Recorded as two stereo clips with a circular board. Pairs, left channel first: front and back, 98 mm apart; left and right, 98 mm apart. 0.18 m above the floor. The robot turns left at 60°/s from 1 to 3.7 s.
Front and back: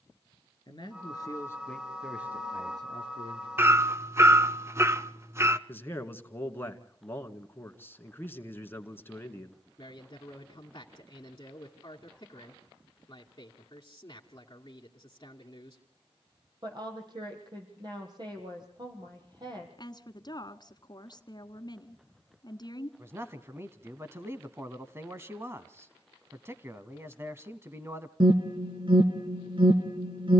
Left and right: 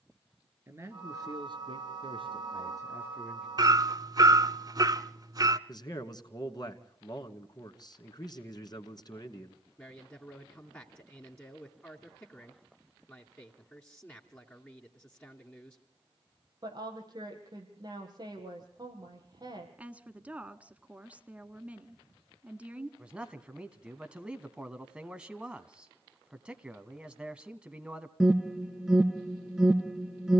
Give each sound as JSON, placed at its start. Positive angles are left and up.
{"t": 0.7, "sound": "a man speaking", "azimuth_deg": -30, "distance_m": 3.0}
{"t": 3.6, "sound": "hammering", "azimuth_deg": -120, "distance_m": 0.9}
{"t": 5.7, "sound": "a man speaking", "azimuth_deg": 60, "distance_m": 2.0}
{"t": 9.8, "sound": "a man speaking", "azimuth_deg": 30, "distance_m": 2.0}
{"t": 16.6, "sound": "a woman speaking", "azimuth_deg": -135, "distance_m": 6.0}
{"t": 19.8, "sound": "a woman speaking", "azimuth_deg": -20, "distance_m": 1.4}
{"t": 23.0, "sound": "a man speaking", "azimuth_deg": -160, "distance_m": 1.2}
{"t": 28.2, "sound": "an alarm", "azimuth_deg": -175, "distance_m": 1.9}